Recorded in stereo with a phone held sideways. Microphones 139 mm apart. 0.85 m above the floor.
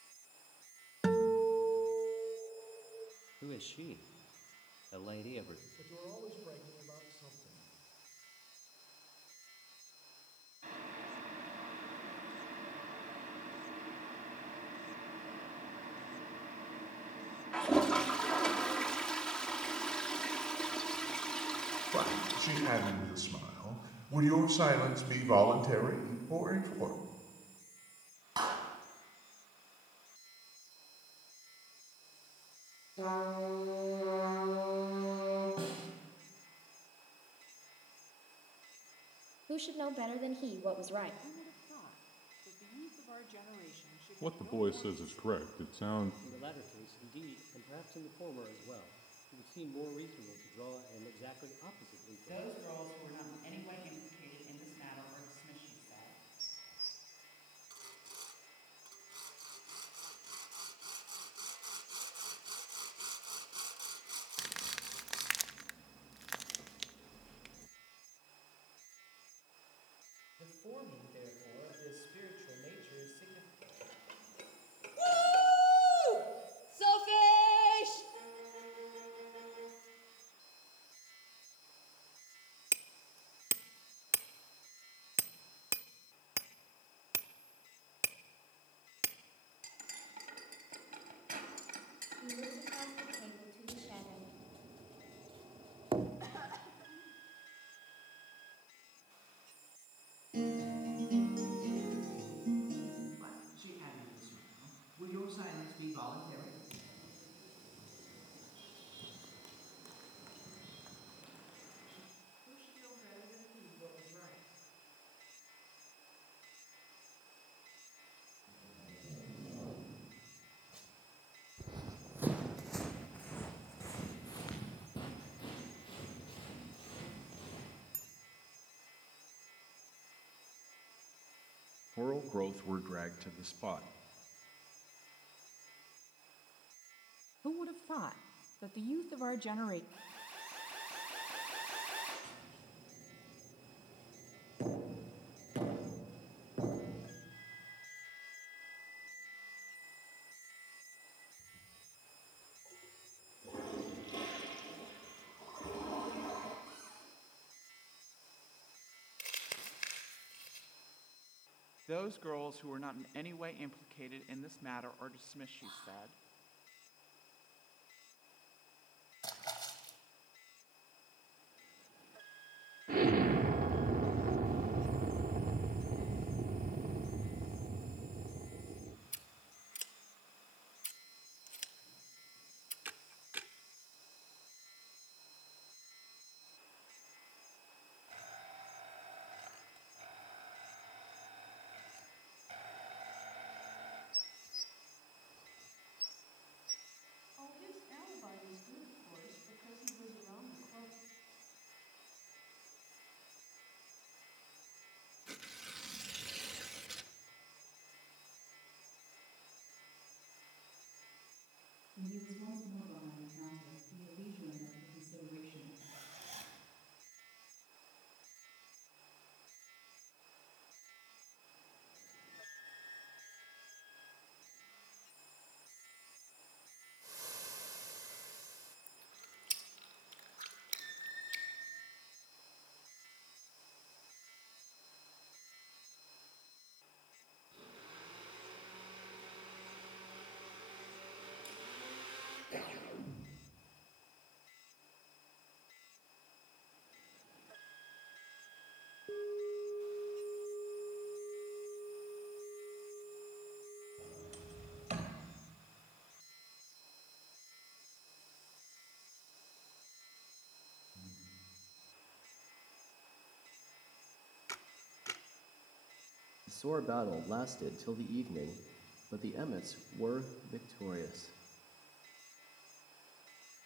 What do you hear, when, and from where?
1.0 s a guitar: centre (ahead or behind), 0.8 m
3.4 s a man speaking: 45° left (ahead or behind), 1.1 m
5.8 s a man speaking: 5° right (ahead or behind), 4.5 m
10.6 s boiling: 65° right (ahead or behind), 5.5 m
17.5 s a toilet flushing: 5° left (ahead or behind), 2.5 m
21.9 s a man speaking: 25° right (ahead or behind), 4 m
28.4 s a clap: 30° right (ahead or behind), 4.5 m
33.0 s a trumpet: 35° left (ahead or behind), 7 m
35.6 s a snare drum: 35° right (ahead or behind), 6 m
39.5 s a woman speaking: 50° right (ahead or behind), 1.8 m
41.2 s a woman speaking: 55° left (ahead or behind), 1.7 m
44.2 s a man speaking: 35° left (ahead or behind), 0.8 m
46.2 s a man speaking: 40° left (ahead or behind), 1.5 m
52.3 s a woman speaking: 70° left (ahead or behind), 6.5 m
56.4 s dishes clattering: 45° right (ahead or behind), 3 m
57.7 s sawing: 35° right (ahead or behind), 1.4 m
64.4 s crumpling: centre (ahead or behind), 0.5 m
70.4 s a man speaking: 65° right (ahead or behind), 3.5 m
73.6 s dishes clattering: 70° right (ahead or behind), 2.5 m
75.0 s a shout: 75° left (ahead or behind), 2.5 m
78.1 s a violin: 50° right (ahead or behind), 3.5 m
82.7 s hammering: 20° right (ahead or behind), 0.5 m
89.6 s cutlery clinking: 85° right, 3 m
92.2 s a woman speaking: 5° right (ahead or behind), 5 m
93.7 s tapping: 40° right (ahead or behind), 1.3 m
96.2 s a cough: 20° right (ahead or behind), 3 m
100.3 s a guitar: 80° right, 8.5 m
103.2 s a man speaking: 30° right (ahead or behind), 9 m
106.7 s footsteps: 50° right (ahead or behind), 5.5 m; by 112.1 s centre (ahead or behind), 4.5 m
112.5 s a woman speaking: 10° right (ahead or behind), 10 m
118.5 s tape being pulled: 5° right (ahead or behind), 4 m
121.6 s running footsteps: 40° right (ahead or behind), 2 m; by 127.7 s 40° left (ahead or behind), 9 m
127.9 s a bicycle bell: 25° right (ahead or behind), 2.5 m
132.0 s a man speaking: 10° right (ahead or behind), 1.2 m
137.4 s a woman speaking: 35° left (ahead or behind), 0.9 m
139.9 s an alarm: 10° right (ahead or behind), 6.5 m
142.2 s tapping: 60° right (ahead or behind), 9 m
147.3 s a flute: 35° right (ahead or behind), 5.5 m
151.4 s a toilet flushing: 30° left (ahead or behind), 5 m
156.7 s a cupboard door: 15° left (ahead or behind), 8 m
159.2 s crumpling: 75° left (ahead or behind), 3 m
161.9 s a woman speaking: 5° left (ahead or behind), 0.7 m
165.6 s whispering: 40° right (ahead or behind), 1.4 m
169.2 s a splash: 30° left (ahead or behind), 1.9 m
172.9 s an explosion: 80° right, 1.0 m
179.1 s scissors: 60° left (ahead or behind), 0.8 m
182.8 s a camera shutter: 15° right (ahead or behind), 0.6 m
188.1 s a blender: 50° right (ahead or behind), 3 m
194.1 s dishes clattering: 35° right (ahead or behind), 1.3 m
197.4 s a woman speaking: 5° right (ahead or behind), 6 m
199.9 s a clink: 60° left (ahead or behind), 0.8 m
205.3 s tearing paper: centre (ahead or behind), 1.0 m
212.0 s a woman speaking: 65° right (ahead or behind), 8.5 m
215.8 s a zipper: 55° right (ahead or behind), 3.5 m
222.3 s a squeak: 35° left (ahead or behind), 2.5 m
227.0 s frying: 25° right (ahead or behind), 0.9 m
228.9 s chewing: 65° right (ahead or behind), 1.8 m
230.7 s a squeak: 35° left (ahead or behind), 7.5 m
237.5 s a blender: 35° right (ahead or behind), 6 m
242.5 s a whoosh: 75° left (ahead or behind), 3 m
249.1 s a bell: 35° left (ahead or behind), 2 m
254.0 s a sliding door: 55° right (ahead or behind), 4 m
260.9 s breathing: 30° right (ahead or behind), 7 m
264.5 s a camera shutter: 20° left (ahead or behind), 0.6 m
266.5 s a man speaking: 25° right (ahead or behind), 1.1 m